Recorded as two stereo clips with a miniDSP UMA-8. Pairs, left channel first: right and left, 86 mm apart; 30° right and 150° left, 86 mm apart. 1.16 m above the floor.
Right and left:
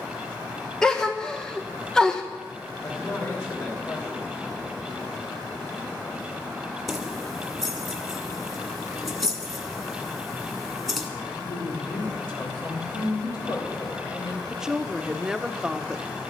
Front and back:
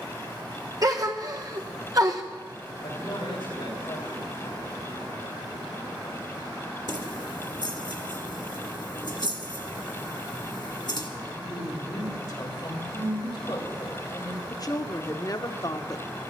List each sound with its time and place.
0.8 s a gasp: 170° right, 1.2 m
2.8 s a man speaking: 35° right, 3.5 m
6.9 s keys jangling: 5° right, 1.8 m
11.4 s a woman speaking: 65° right, 3.5 m
14.5 s a woman speaking: 5° left, 0.9 m